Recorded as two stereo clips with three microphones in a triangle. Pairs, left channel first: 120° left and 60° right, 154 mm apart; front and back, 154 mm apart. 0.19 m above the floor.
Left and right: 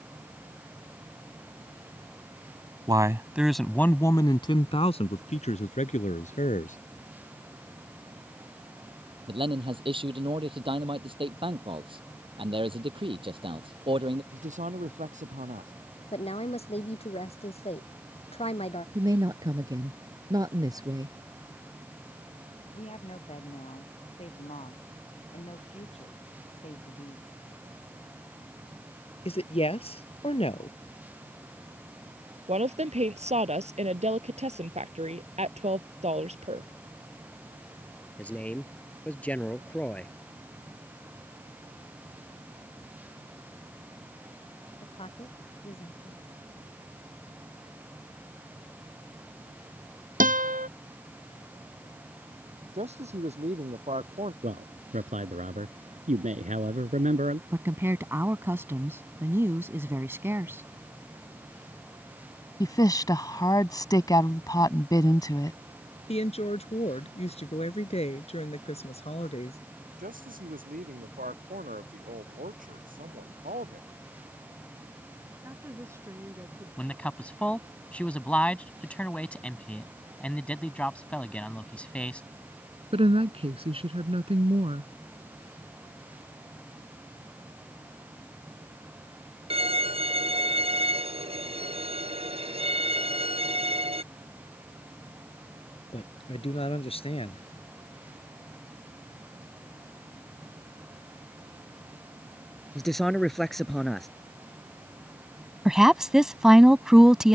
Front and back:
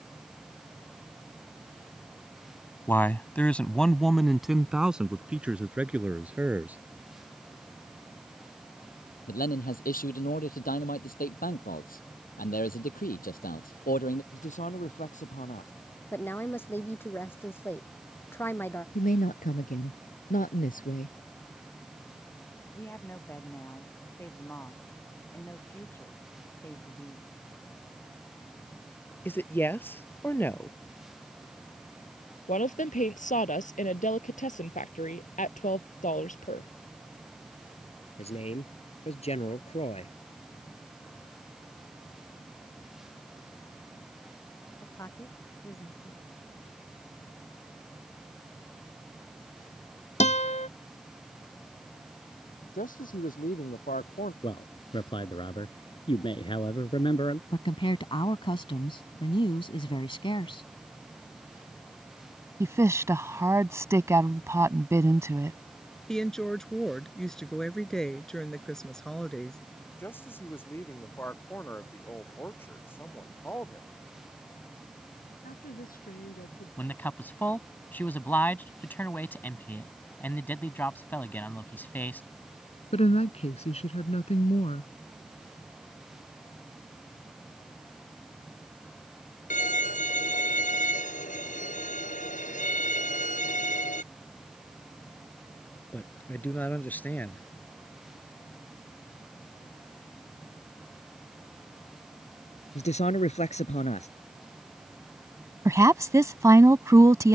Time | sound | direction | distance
2.9 | a man speaking | 55° right | ?
9.3 | a man speaking | 10° right | ?
14.3 | a man speaking | 30° right | ?
16.1 | a woman speaking | 75° left | ?
18.9 | a woman speaking | straight ahead | ?
22.7 | a woman speaking | 75° left | ?
29.2 | a woman speaking | 75° left | ?
32.5 | a woman speaking | 25° right | ?
38.2 | a man speaking | 40° left | ?
44.8 | a woman speaking | 70° left | ?
50.2 | a guitar | 40° right | ?
52.7 | a man speaking | 20° right | ?
54.4 | a man speaking | 50° right | ?
57.5 | a woman speaking | straight ahead | ?
62.6 | a woman speaking | 135° left | ?
66.1 | a woman speaking | 85° left | ?
70.0 | a man speaking | 75° right | ?
75.4 | a woman speaking | 10° left | ?
76.8 | a man speaking | 55° left | ?
82.9 | a woman speaking | 25° right | ?
89.5 | a violin | 15° right | ?
95.9 | a man speaking | 75° left | ?
102.8 | a man speaking | 30° left | ?
105.7 | a woman speaking | 140° right | ?